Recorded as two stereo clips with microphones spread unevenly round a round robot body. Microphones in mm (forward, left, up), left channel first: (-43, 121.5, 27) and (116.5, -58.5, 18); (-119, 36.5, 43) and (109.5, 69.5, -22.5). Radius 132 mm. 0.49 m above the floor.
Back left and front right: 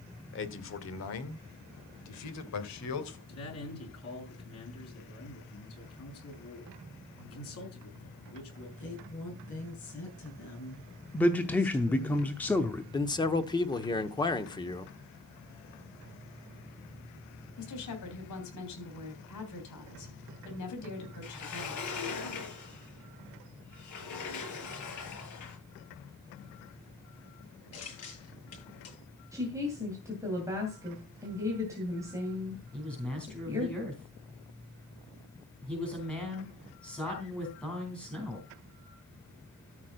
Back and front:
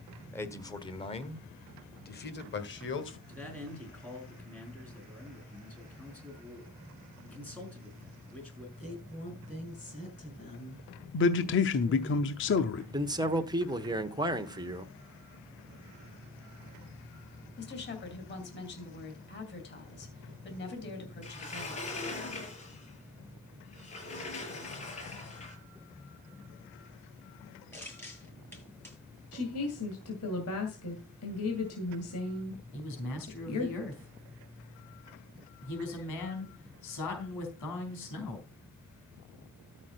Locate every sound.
0.3 s a man speaking: 100° left, 1.6 m; by 3.2 s 145° left, 2.5 m
3.3 s a man speaking: 105° left, 6 m
8.8 s a woman speaking: 125° left, 7 m
11.1 s a man speaking: 145° right, 0.7 m
12.9 s a man speaking: 60° left, 1.1 m
17.6 s a woman speaking: 140° left, 3.5 m
21.2 s a sliding door: 125° left, 5.5 m
27.7 s crushing: 105° left, 8 m
29.3 s a woman speaking: 125° right, 2.5 m
32.7 s a man speaking: 140° right, 4 m